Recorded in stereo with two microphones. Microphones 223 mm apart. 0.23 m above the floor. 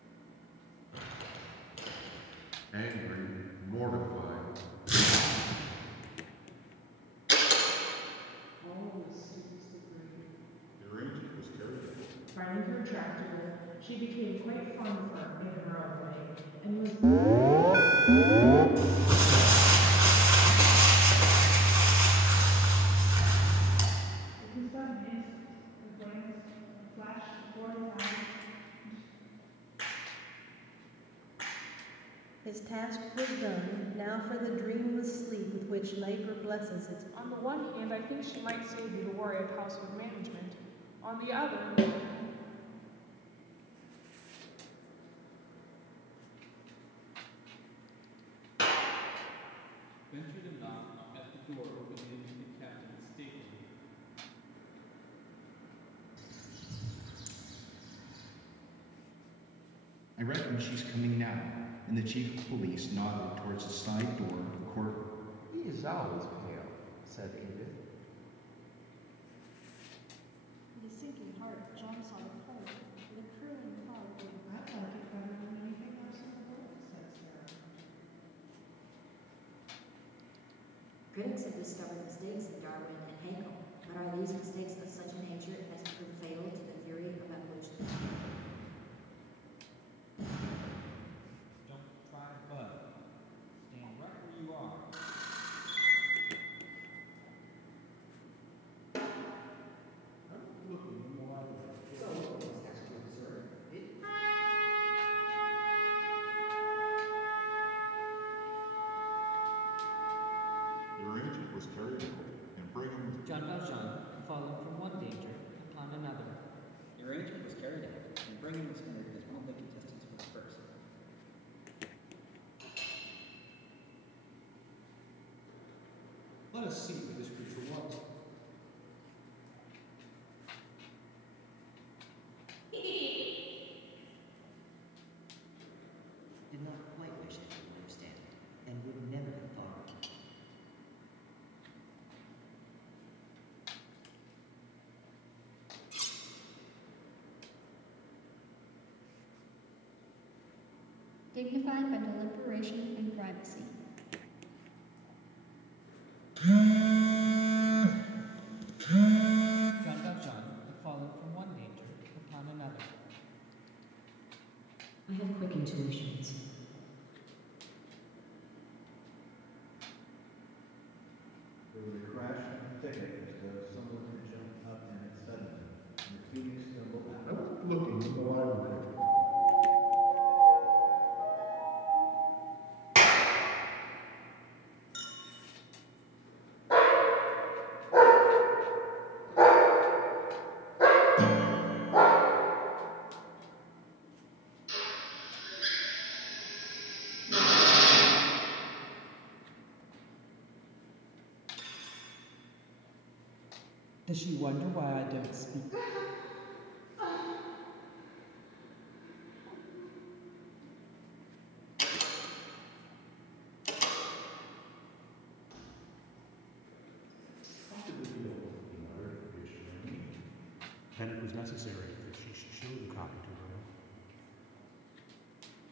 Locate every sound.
0.9 s crumpling: 75° left (ahead or behind), 3 m
2.7 s a man speaking: 65° left (ahead or behind), 2.5 m
4.9 s tearing paper: 70° left (ahead or behind), 1.5 m
7.3 s a door slam: 55° left (ahead or behind), 2.5 m
8.6 s a woman speaking: 55° left (ahead or behind), 2 m
10.8 s a man speaking: 65° left (ahead or behind), 3.5 m
12.3 s a woman speaking: 70° left (ahead or behind), 4.5 m
17.0 s an alarm: 15° right (ahead or behind), 0.7 m
18.8 s crumpling: 10° right (ahead or behind), 2 m
24.4 s a woman speaking: 35° left (ahead or behind), 3.5 m
28.0 s a crack: 85° left, 3 m
32.5 s a woman speaking: 10° right (ahead or behind), 1.0 m
37.1 s a woman speaking: 15° right (ahead or behind), 1.3 m
41.8 s a snare drum: 80° left, 1.1 m
48.6 s a clap: 60° left (ahead or behind), 2.0 m
50.1 s a man speaking: 55° left (ahead or behind), 3.5 m
56.2 s a bird: 25° right (ahead or behind), 1.6 m
60.2 s a man speaking: 40° right (ahead or behind), 1.6 m
65.5 s a woman speaking: 15° right (ahead or behind), 1.4 m
70.8 s a woman speaking: 25° right (ahead or behind), 1.6 m
74.5 s a woman speaking: 25° left (ahead or behind), 4 m
81.1 s a woman speaking: 10° left (ahead or behind), 2.5 m
87.8 s an explosion: 70° left (ahead or behind), 4.5 m
91.5 s a man speaking: 30° left (ahead or behind), 1.2 m
94.9 s a camera shutter: 75° left (ahead or behind), 4.5 m
99.0 s a snare drum: 15° left (ahead or behind), 3 m
100.3 s a man speaking: 45° left (ahead or behind), 3 m
101.9 s a man speaking: 35° left (ahead or behind), 5.5 m
104.0 s a trumpet: 60° left (ahead or behind), 2 m
111.0 s a man speaking: 15° left (ahead or behind), 1.8 m
113.3 s a man speaking: 30° right (ahead or behind), 1.7 m
117.0 s a man speaking: 25° left (ahead or behind), 2.5 m
122.6 s a clink: 45° left (ahead or behind), 4.5 m
126.5 s a man speaking: 35° left (ahead or behind), 2.5 m
132.7 s a giggle: 65° left (ahead or behind), 3.5 m
136.5 s a man speaking: 45° right (ahead or behind), 1.7 m
139.9 s a clink: 30° left (ahead or behind), 0.7 m
145.9 s cutlery clinking: 30° left (ahead or behind), 0.9 m
151.3 s a woman speaking: 40° right (ahead or behind), 1.4 m
156.4 s a phone buzzing: 30° right (ahead or behind), 0.7 m
159.8 s a man speaking: 35° right (ahead or behind), 1.1 m
165.1 s a woman speaking: 55° left (ahead or behind), 2.5 m
171.7 s a man speaking: 65° left (ahead or behind), 4.5 m
177.3 s a man speaking: 50° right (ahead or behind), 2 m
179.0 s a piano: 45° left (ahead or behind), 5.5 m
182.9 s a clap: 30° right (ahead or behind), 1.7 m
184.9 s a clink: 65° right (ahead or behind), 1.9 m
186.7 s a dog barking: 25° left (ahead or behind), 4 m
191.2 s a guitar: 35° left (ahead or behind), 0.9 m
194.7 s a drill: 60° left (ahead or behind), 2.5 m
201.6 s cutlery clinking: 30° left (ahead or behind), 4.5 m
204.1 s a woman speaking: 30° right (ahead or behind), 1.2 m
205.7 s a gasp: 75° left (ahead or behind), 5.5 m
211.8 s a door slam: 40° left (ahead or behind), 1.4 m
215.5 s keys jangling: 45° left (ahead or behind), 3.5 m
217.7 s a man speaking: 30° left (ahead or behind), 3.5 m
221.0 s a man speaking: 15° left (ahead or behind), 1.4 m